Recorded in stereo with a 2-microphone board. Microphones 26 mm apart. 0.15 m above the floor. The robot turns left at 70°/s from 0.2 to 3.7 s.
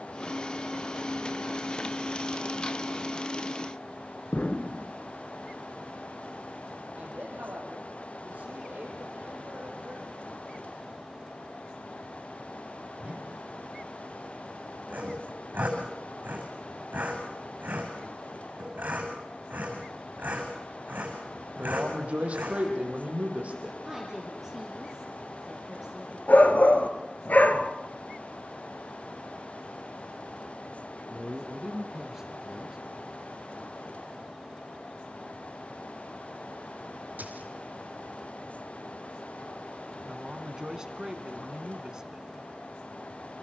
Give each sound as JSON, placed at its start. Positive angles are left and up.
{"t": 4.3, "sound": "an explosion", "side_deg": 55, "distance_m": 0.7}
{"t": 7.0, "sound": "a man speaking", "side_deg": -70, "distance_m": 6.0}
{"t": 13.0, "sound": "a whoosh", "side_deg": -45, "distance_m": 1.9}
{"t": 14.9, "sound": "sawing", "side_deg": -85, "distance_m": 7.0}
{"t": 21.6, "sound": "a man speaking", "side_deg": -50, "distance_m": 6.5}
{"t": 23.8, "sound": "a woman speaking", "side_deg": -5, "distance_m": 4.0}
{"t": 26.3, "sound": "a shout", "side_deg": 60, "distance_m": 2.0}
{"t": 31.1, "sound": "a man speaking", "side_deg": -15, "distance_m": 3.0}
{"t": 37.2, "sound": "a dropped coin", "side_deg": -80, "distance_m": 3.0}
{"t": 40.0, "sound": "a man speaking", "side_deg": -25, "distance_m": 1.7}